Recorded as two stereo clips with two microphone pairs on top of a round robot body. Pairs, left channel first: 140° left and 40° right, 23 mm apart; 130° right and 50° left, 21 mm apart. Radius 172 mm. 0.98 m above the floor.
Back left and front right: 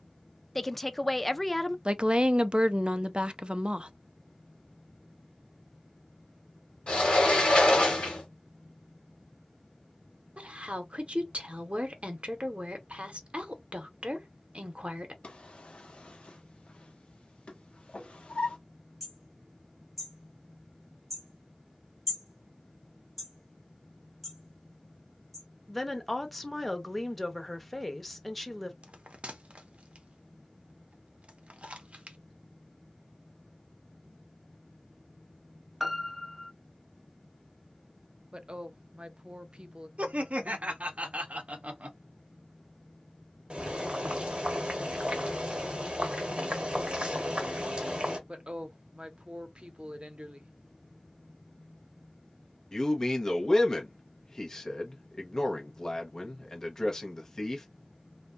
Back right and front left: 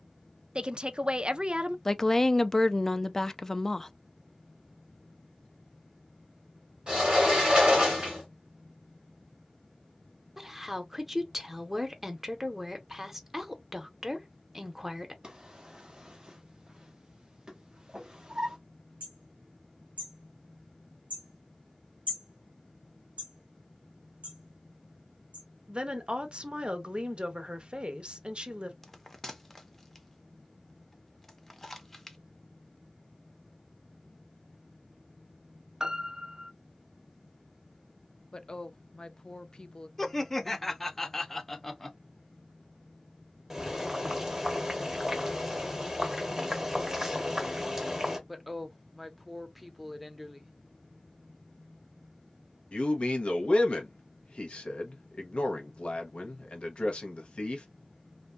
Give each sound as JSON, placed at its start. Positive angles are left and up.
{"t": 0.6, "sound": "a woman speaking", "azimuth_deg": 65, "distance_m": 0.5}
{"t": 1.9, "sound": "a woman speaking", "azimuth_deg": -70, "distance_m": 0.5}
{"t": 6.9, "sound": "a sliding door", "azimuth_deg": 100, "distance_m": 1.0}
{"t": 10.4, "sound": "a woman speaking", "azimuth_deg": -30, "distance_m": 0.9}
{"t": 15.2, "sound": "a drawer", "azimuth_deg": 105, "distance_m": 0.6}
{"t": 19.0, "sound": "hammering", "azimuth_deg": 45, "distance_m": 0.8}
{"t": 25.7, "sound": "a woman speaking", "azimuth_deg": 60, "distance_m": 0.8}
{"t": 28.8, "sound": "a bell", "azimuth_deg": -55, "distance_m": 0.7}
{"t": 35.8, "sound": "a piano", "azimuth_deg": 55, "distance_m": 0.7}
{"t": 38.3, "sound": "a woman speaking", "azimuth_deg": -85, "distance_m": 0.6}
{"t": 40.0, "sound": "laughter", "azimuth_deg": -55, "distance_m": 0.6}
{"t": 43.5, "sound": "boiling", "azimuth_deg": -20, "distance_m": 1.1}
{"t": 48.3, "sound": "a woman speaking", "azimuth_deg": -40, "distance_m": 0.9}
{"t": 52.7, "sound": "a man speaking", "azimuth_deg": -155, "distance_m": 0.9}